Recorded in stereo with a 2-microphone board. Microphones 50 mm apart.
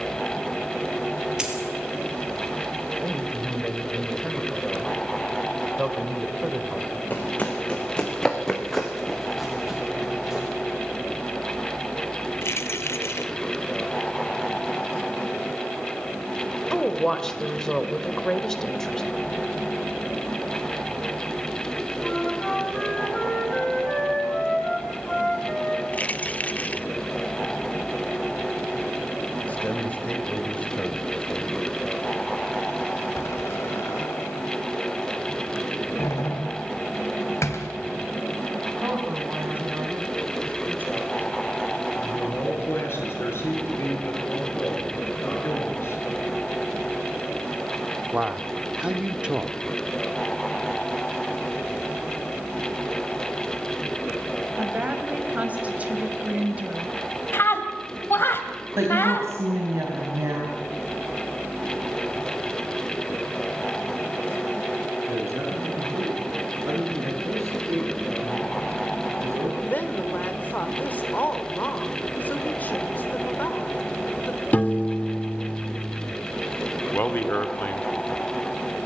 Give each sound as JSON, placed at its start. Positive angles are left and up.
{"t": 1.4, "sound": "a dropped coin", "side_deg": -15, "distance_m": 3.5}
{"t": 3.0, "sound": "a man speaking", "side_deg": -5, "distance_m": 2.5}
{"t": 7.1, "sound": "running footsteps", "side_deg": 30, "distance_m": 2.5}
{"t": 12.4, "sound": "keys jangling", "side_deg": 60, "distance_m": 1.0}
{"t": 16.7, "sound": "a woman speaking", "side_deg": 10, "distance_m": 1.9}
{"t": 22.0, "sound": "a flute", "side_deg": 10, "distance_m": 5.5}
{"t": 25.9, "sound": "keys jangling", "side_deg": 30, "distance_m": 0.6}
{"t": 29.4, "sound": "a man speaking", "side_deg": 30, "distance_m": 2.0}
{"t": 33.1, "sound": "a door slam", "side_deg": 70, "distance_m": 2.5}
{"t": 38.8, "sound": "a woman speaking", "side_deg": -40, "distance_m": 3.5}
{"t": 42.0, "sound": "a man speaking", "side_deg": 50, "distance_m": 6.5}
{"t": 48.1, "sound": "a man speaking", "side_deg": -20, "distance_m": 0.8}
{"t": 54.6, "sound": "a woman speaking", "side_deg": -30, "distance_m": 2.5}
{"t": 57.3, "sound": "a scream", "side_deg": 50, "distance_m": 2.5}
{"t": 58.8, "sound": "a woman speaking", "side_deg": -70, "distance_m": 3.0}
{"t": 65.1, "sound": "a man speaking", "side_deg": -75, "distance_m": 7.5}
{"t": 69.6, "sound": "a woman speaking", "side_deg": 35, "distance_m": 1.6}
{"t": 74.5, "sound": "a piano", "side_deg": 30, "distance_m": 0.7}
{"t": 76.9, "sound": "a man speaking", "side_deg": 40, "distance_m": 1.3}